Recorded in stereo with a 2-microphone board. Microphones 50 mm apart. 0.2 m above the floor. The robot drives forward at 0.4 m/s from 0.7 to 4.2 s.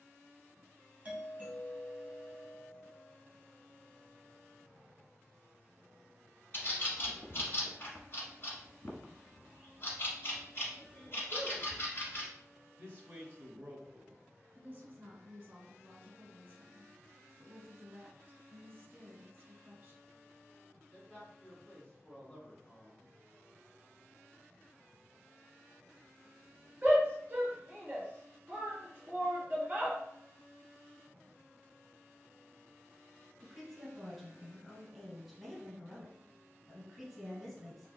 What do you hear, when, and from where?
1.1 s a doorbell: 25° right (ahead or behind), 1.5 m; by 3.2 s 20° right (ahead or behind), 1.7 m
6.5 s a bird: 45° left (ahead or behind), 0.9 m
12.8 s a man speaking: 35° right (ahead or behind), 1.5 m
14.6 s a woman speaking: 30° right (ahead or behind), 1.1 m
20.9 s a man speaking: 20° left (ahead or behind), 1.3 m
26.8 s a shout: 35° right (ahead or behind), 1.9 m
33.4 s a woman speaking: centre (ahead or behind), 1.2 m